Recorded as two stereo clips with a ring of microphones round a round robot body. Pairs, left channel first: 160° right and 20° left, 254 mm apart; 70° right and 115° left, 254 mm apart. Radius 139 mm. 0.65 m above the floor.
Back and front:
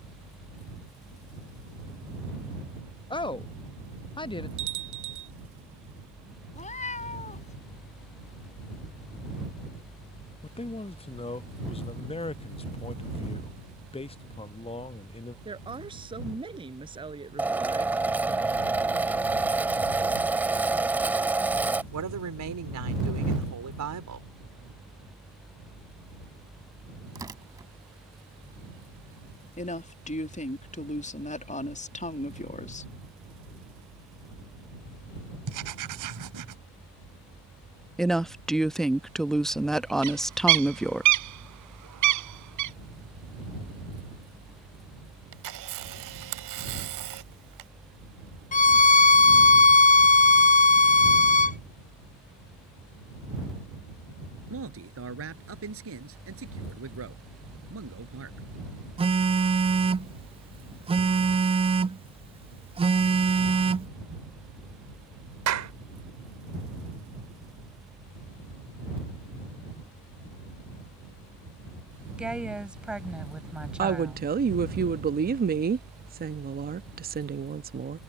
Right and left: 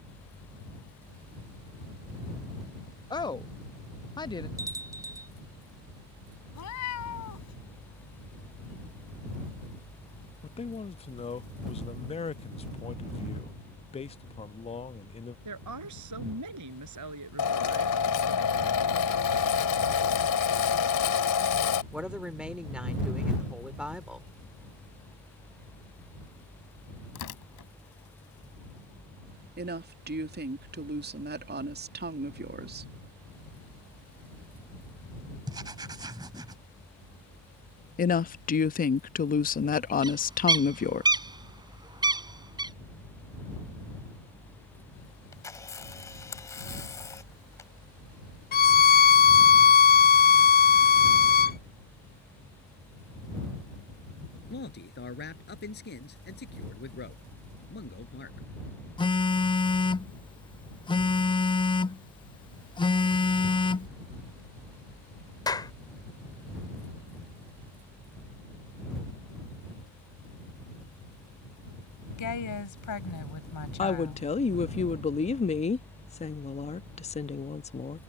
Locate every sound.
3.1 s a woman speaking: 115° right
4.6 s a bell: 35° left
6.5 s a cat meowing: 95° right
10.4 s a man speaking: 110° right
15.4 s a woman speaking: 95° left
17.4 s a drill: 60° right
21.9 s a woman speaking: 25° left
27.1 s tearing paper: 55° right
29.6 s a woman speaking: 150° left
35.5 s writing: 35° left
38.0 s a woman speaking: 70° right
40.0 s a bird: 40° left
45.3 s a camera shutter: 10° left
48.5 s a violin: 105° right
54.5 s a man speaking: 15° right
59.0 s a phone buzzing: 20° right
65.5 s a clap: 10° left
72.2 s a woman speaking: 65° right
73.8 s a woman speaking: 15° right